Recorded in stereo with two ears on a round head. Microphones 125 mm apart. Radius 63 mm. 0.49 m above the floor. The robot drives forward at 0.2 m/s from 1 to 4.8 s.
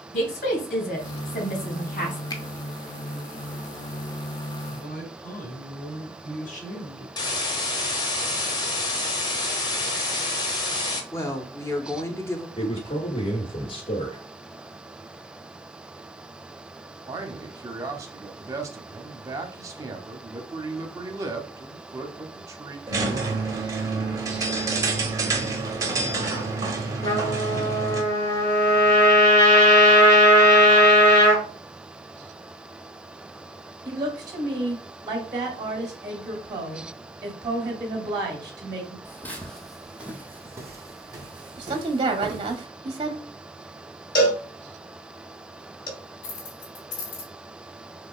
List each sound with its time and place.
0.1 s a woman speaking: 60° left (ahead or behind), 2.5 m
2.3 s a finger snap: 25° left (ahead or behind), 0.7 m
4.7 s a woman speaking: 60° left (ahead or behind), 2.5 m
7.2 s a hiss: 30° left (ahead or behind), 0.9 m
11.1 s a woman speaking: 20° left (ahead or behind), 0.8 m
12.6 s a man speaking: 40° left (ahead or behind), 1.5 m
17.1 s a man speaking: 25° right (ahead or behind), 0.7 m
22.9 s a squeak: 25° right (ahead or behind), 1.2 m
27.0 s a trumpet: 25° left (ahead or behind), 1.9 m
33.9 s a woman speaking: 30° right (ahead or behind), 2.5 m
39.0 s footsteps: 20° left (ahead or behind), 1.0 m; by 42.6 s 40° right (ahead or behind), 2 m
41.6 s a woman speaking: 30° right (ahead or behind), 0.8 m
44.1 s a cowbell: 70° left (ahead or behind), 3 m
46.2 s keys jangling: 60° left (ahead or behind), 2.5 m